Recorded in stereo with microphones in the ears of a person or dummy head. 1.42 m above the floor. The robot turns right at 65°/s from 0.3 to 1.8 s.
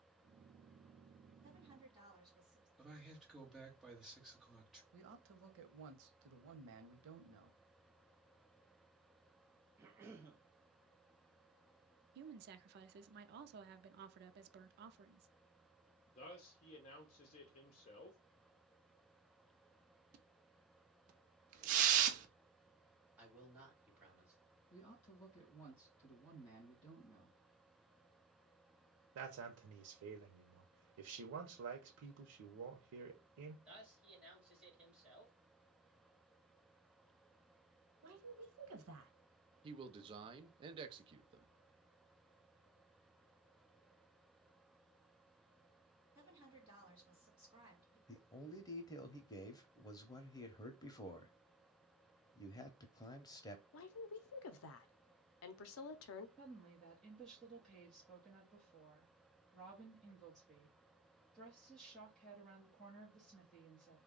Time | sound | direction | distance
1.4 | a woman speaking | 30° right (ahead or behind) | 2.5 m
2.8 | a man speaking | centre (ahead or behind) | 1.3 m
4.9 | a man speaking | 60° right (ahead or behind) | 0.8 m
9.8 | a cough | 15° right (ahead or behind) | 0.5 m
12.2 | a woman speaking | 55° right (ahead or behind) | 0.5 m
16.1 | a man speaking | 40° left (ahead or behind) | 0.8 m
20.1 | a splash | 45° right (ahead or behind) | 0.6 m
23.2 | a man speaking | 10° right (ahead or behind) | 1.5 m
24.7 | a man speaking | 35° left (ahead or behind) | 1.8 m
29.1 | a man speaking | 75° right (ahead or behind) | 0.7 m
33.6 | a man speaking | 5° right (ahead or behind) | 2 m
38.0 | a woman speaking | 75° right (ahead or behind) | 1.2 m
39.6 | a man speaking | 30° right (ahead or behind) | 0.6 m
46.1 | a woman speaking | 10° right (ahead or behind) | 2.5 m
48.1 | a man speaking | 20° left (ahead or behind) | 0.5 m
53.7 | a woman speaking | 75° left (ahead or behind) | 0.6 m
56.4 | a woman speaking | centre (ahead or behind) | 1.2 m